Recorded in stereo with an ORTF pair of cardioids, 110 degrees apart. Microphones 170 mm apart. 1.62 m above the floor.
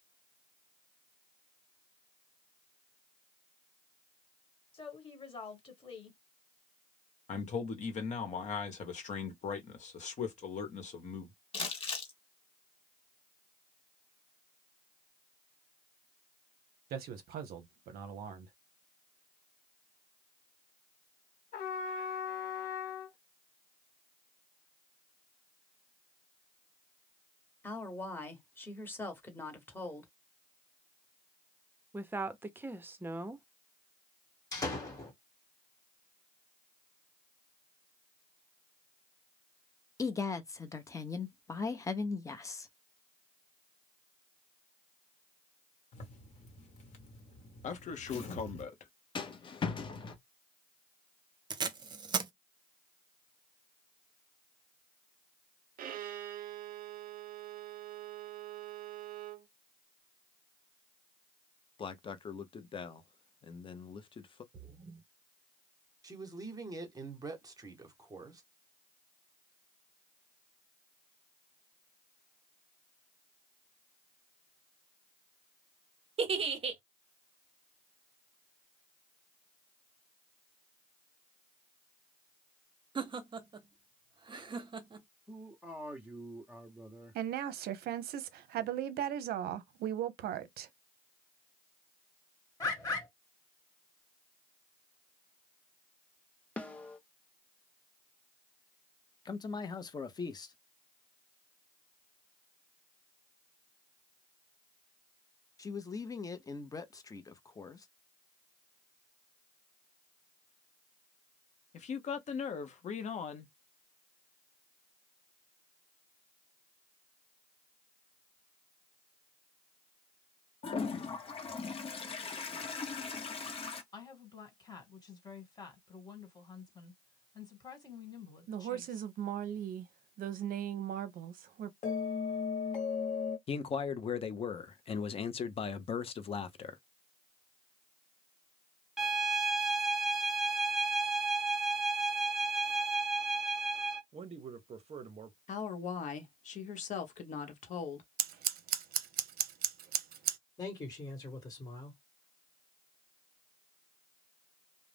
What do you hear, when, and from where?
4.7 s a woman speaking: 30° left, 1.5 m
7.3 s a man speaking: 45° left, 1.1 m
11.5 s crumpling: 30° left, 1.5 m
16.9 s a man speaking: 65° right, 0.6 m
21.5 s a trumpet: 60° left, 1.2 m
27.6 s a woman speaking: 10° left, 1.2 m
31.9 s a woman speaking: 10° right, 0.7 m
34.5 s a door slam: 20° left, 1.3 m
40.0 s a woman speaking: 20° left, 0.8 m
45.9 s a zipper: 40° left, 1.1 m
47.6 s a man speaking: 45° left, 0.8 m
49.1 s a rattle: 30° left, 0.7 m
51.5 s tape being pulled: 25° right, 0.6 m
55.8 s a violin: 60° right, 0.5 m
61.8 s a man speaking: 30° left, 0.7 m
64.5 s a splash: 40° right, 1.1 m
66.0 s a man speaking: 20° right, 1.0 m
76.2 s a giggle: 35° right, 0.7 m
83.0 s laughter: 30° right, 0.8 m
85.3 s a man speaking: 5° right, 0.9 m
87.2 s a woman speaking: 65° right, 0.6 m
92.6 s a bird: 20° left, 1.4 m
96.6 s a snare drum: 10° left, 0.6 m
99.2 s a man speaking: 25° left, 0.7 m
105.6 s a man speaking: 20° left, 0.7 m
111.7 s a woman speaking: 45° left, 0.7 m
120.6 s a toilet flushing: 35° left, 0.9 m
123.9 s a woman speaking: 25° left, 1.5 m
128.5 s a woman speaking: 55° right, 0.6 m
131.8 s a bell: 45° left, 1.2 m
133.5 s a man speaking: 35° left, 0.6 m
139.0 s a violin: 5° right, 0.6 m
144.1 s a man speaking: 35° right, 0.7 m
145.5 s a woman speaking: 45° left, 1.0 m
148.2 s scissors: 65° right, 0.6 m
150.6 s a man speaking: 20° left, 1.3 m